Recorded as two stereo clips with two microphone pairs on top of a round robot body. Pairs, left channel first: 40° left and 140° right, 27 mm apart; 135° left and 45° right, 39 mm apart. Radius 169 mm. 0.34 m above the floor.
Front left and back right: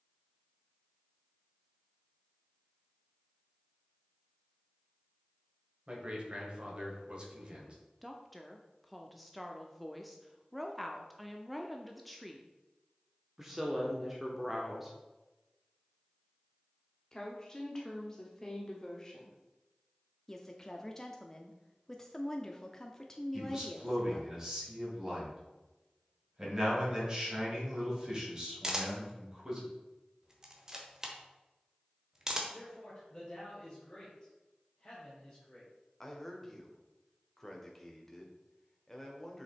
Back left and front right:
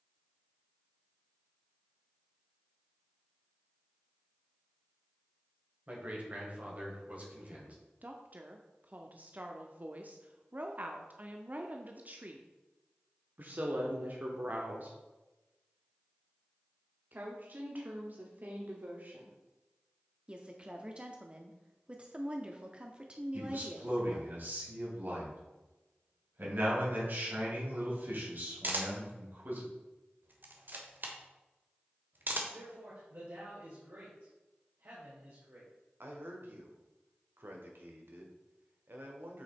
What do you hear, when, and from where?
5.9 s a man speaking: 90° right, 3 m
8.0 s a woman speaking: 50° right, 0.9 m
13.4 s a woman speaking: 65° right, 1.4 m
17.1 s a woman speaking: 20° right, 1.5 m
20.3 s a woman speaking: 15° right, 1.0 m
23.3 s a man speaking: 75° right, 3.5 m
28.6 s a camera shutter: 75° right, 1.5 m
32.5 s a man speaking: 30° right, 2.5 m
36.0 s a man speaking: 40° right, 1.9 m